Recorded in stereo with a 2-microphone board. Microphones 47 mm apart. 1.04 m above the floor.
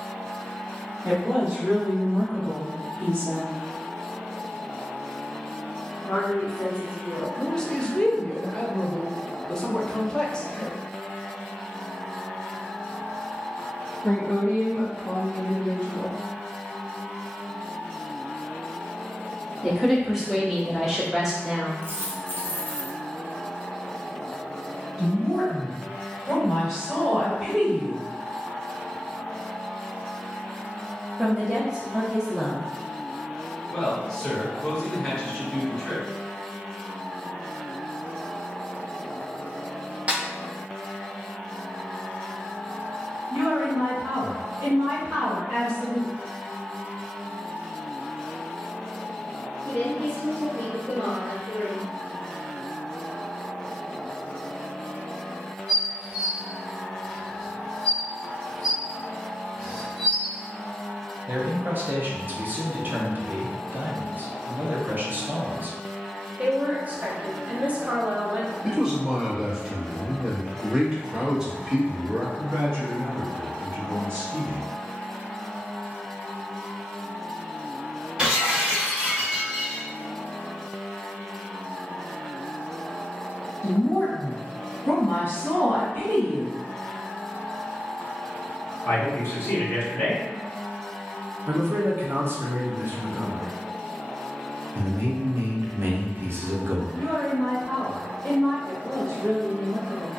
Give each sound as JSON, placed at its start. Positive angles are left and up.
{"t": 1.0, "sound": "a woman speaking", "side_deg": -25, "distance_m": 1.5}
{"t": 6.0, "sound": "a woman speaking", "side_deg": 65, "distance_m": 0.7}
{"t": 7.4, "sound": "a man speaking", "side_deg": 15, "distance_m": 0.5}
{"t": 14.0, "sound": "a woman speaking", "side_deg": 25, "distance_m": 0.5}
{"t": 19.6, "sound": "a woman speaking", "side_deg": -10, "distance_m": 1.0}
{"t": 21.8, "sound": "a dropped coin", "side_deg": -60, "distance_m": 1.5}
{"t": 25.0, "sound": "a woman speaking", "side_deg": -5, "distance_m": 1.5}
{"t": 31.2, "sound": "a woman speaking", "side_deg": -10, "distance_m": 0.8}
{"t": 33.7, "sound": "a man speaking", "side_deg": 10, "distance_m": 1.2}
{"t": 40.1, "sound": "a snare drum", "side_deg": -30, "distance_m": 0.5}
{"t": 43.3, "sound": "a woman speaking", "side_deg": -70, "distance_m": 1.4}
{"t": 49.6, "sound": "a woman speaking", "side_deg": -55, "distance_m": 1.0}
{"t": 55.7, "sound": "dishes clattering", "side_deg": 0, "distance_m": 0.7}
{"t": 61.3, "sound": "a man speaking", "side_deg": -45, "distance_m": 0.6}
{"t": 66.4, "sound": "a woman speaking", "side_deg": -30, "distance_m": 0.7}
{"t": 68.6, "sound": "a man speaking", "side_deg": -15, "distance_m": 1.1}
{"t": 72.4, "sound": "a man speaking", "side_deg": -55, "distance_m": 0.9}
{"t": 78.2, "sound": "breaking glass", "side_deg": -20, "distance_m": 1.1}
{"t": 83.6, "sound": "a woman speaking", "side_deg": 55, "distance_m": 1.4}
{"t": 88.8, "sound": "a man speaking", "side_deg": 45, "distance_m": 0.9}
{"t": 91.5, "sound": "a man speaking", "side_deg": -55, "distance_m": 0.6}
{"t": 94.8, "sound": "a man speaking", "side_deg": -55, "distance_m": 0.5}
{"t": 96.9, "sound": "a woman speaking", "side_deg": 50, "distance_m": 1.2}
{"t": 98.7, "sound": "a woman speaking", "side_deg": -80, "distance_m": 0.8}